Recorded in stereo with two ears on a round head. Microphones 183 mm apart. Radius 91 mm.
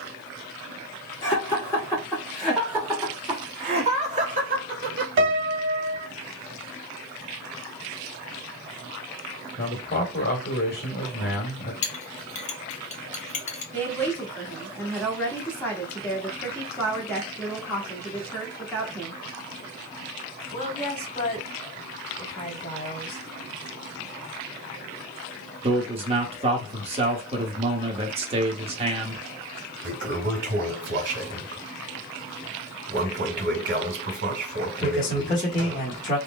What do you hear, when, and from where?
1.2 s laughter: 25° left (ahead or behind), 1.5 m; by 5.1 s 50° right (ahead or behind), 1.8 m
5.2 s a piano: 65° right (ahead or behind), 1.1 m
9.6 s a man speaking: 50° left (ahead or behind), 1.8 m
11.8 s a clink: 35° left (ahead or behind), 0.9 m
13.7 s a woman speaking: 10° left (ahead or behind), 1.3 m
20.5 s a woman speaking: 30° left (ahead or behind), 2 m
25.6 s a man speaking: 30° right (ahead or behind), 1.0 m
29.8 s a toilet flushing: 55° right (ahead or behind), 2 m
34.8 s a man speaking: 40° left (ahead or behind), 1.2 m